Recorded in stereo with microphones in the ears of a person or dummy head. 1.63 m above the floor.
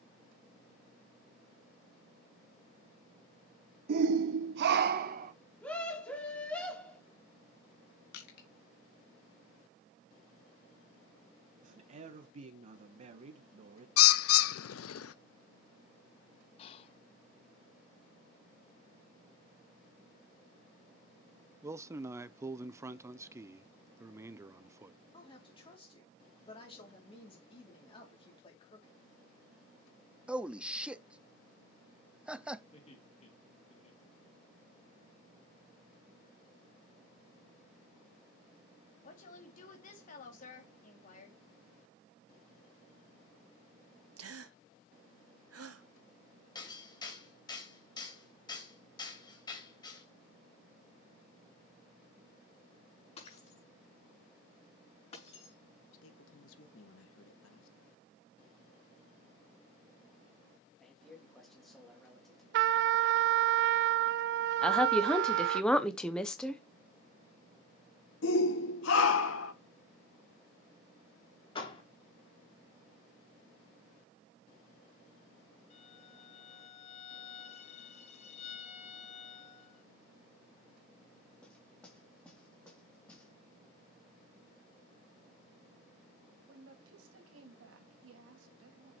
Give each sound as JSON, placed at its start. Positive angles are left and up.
{"t": 3.9, "sound": "a shout", "side_deg": -50, "distance_m": 0.7}
{"t": 5.6, "sound": "a scream", "side_deg": 5, "distance_m": 3.0}
{"t": 8.1, "sound": "crushing", "side_deg": 55, "distance_m": 2.0}
{"t": 11.6, "sound": "a man speaking", "side_deg": -40, "distance_m": 1.0}
{"t": 14.0, "sound": "a bird", "side_deg": 85, "distance_m": 0.6}
{"t": 16.6, "sound": "whispering", "side_deg": 40, "distance_m": 0.7}
{"t": 21.6, "sound": "a man speaking", "side_deg": -10, "distance_m": 0.6}
{"t": 25.1, "sound": "a woman speaking", "side_deg": 25, "distance_m": 4.5}
{"t": 30.3, "sound": "a man speaking", "side_deg": 0, "distance_m": 0.6}
{"t": 32.7, "sound": "laughter", "side_deg": 30, "distance_m": 3.0}
{"t": 39.0, "sound": "a woman speaking", "side_deg": 40, "distance_m": 3.0}
{"t": 44.2, "sound": "a gasp", "side_deg": -80, "distance_m": 1.1}
{"t": 46.5, "sound": "hammering", "side_deg": 20, "distance_m": 2.5}
{"t": 53.2, "sound": "breaking glass", "side_deg": 35, "distance_m": 5.5}
{"t": 55.9, "sound": "a man speaking", "side_deg": 80, "distance_m": 1.9}
{"t": 60.8, "sound": "a man speaking", "side_deg": -5, "distance_m": 3.0}
{"t": 62.5, "sound": "a trumpet", "side_deg": -60, "distance_m": 0.5}
{"t": 64.6, "sound": "a woman speaking", "side_deg": 0, "distance_m": 1.1}
{"t": 68.2, "sound": "a shout", "side_deg": 70, "distance_m": 1.7}
{"t": 71.5, "sound": "a door slam", "side_deg": 25, "distance_m": 2.0}
{"t": 75.7, "sound": "a violin", "side_deg": 55, "distance_m": 2.5}
{"t": 81.4, "sound": "knocking", "side_deg": 5, "distance_m": 3.5}
{"t": 86.5, "sound": "a woman speaking", "side_deg": -80, "distance_m": 3.0}